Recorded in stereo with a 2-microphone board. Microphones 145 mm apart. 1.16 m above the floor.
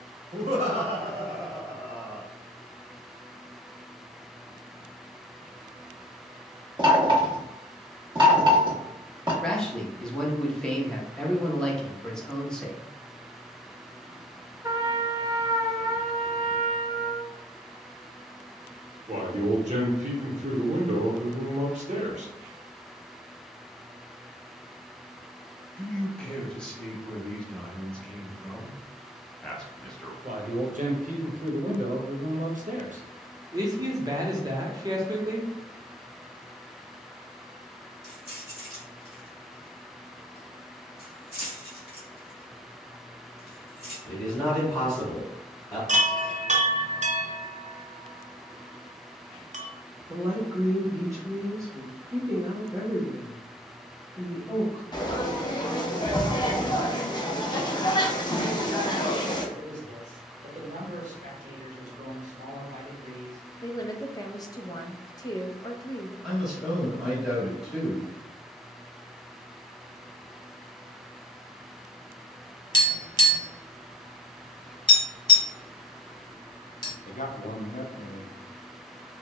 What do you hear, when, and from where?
0.3 s laughter: 50° right (ahead or behind), 1.3 m; by 2.2 s 10° right (ahead or behind), 1.4 m
6.8 s knocking: 30° right (ahead or behind), 1.1 m
9.4 s a man speaking: 5° left (ahead or behind), 0.7 m
14.6 s a trumpet: 25° right (ahead or behind), 0.7 m
19.1 s a man speaking: 55° right (ahead or behind), 1.0 m
25.8 s a man speaking: 5° left (ahead or behind), 0.9 m
30.2 s a man speaking: 65° right (ahead or behind), 0.8 m
33.5 s a man speaking: 25° right (ahead or behind), 0.8 m
38.0 s keys jangling: 35° left (ahead or behind), 1.6 m
44.0 s a man speaking: 20° left (ahead or behind), 1.8 m
45.9 s a chime: 55° right (ahead or behind), 0.5 m
50.1 s a woman speaking: 10° right (ahead or behind), 1.3 m
54.9 s frying: 30° left (ahead or behind), 0.6 m
59.5 s a man speaking: 50° right (ahead or behind), 1.3 m
63.6 s a woman speaking: 25° left (ahead or behind), 0.5 m
66.2 s a man speaking: 5° right (ahead or behind), 1.3 m
72.7 s tapping: 30° left (ahead or behind), 0.8 m
77.1 s a man speaking: 65° left (ahead or behind), 0.5 m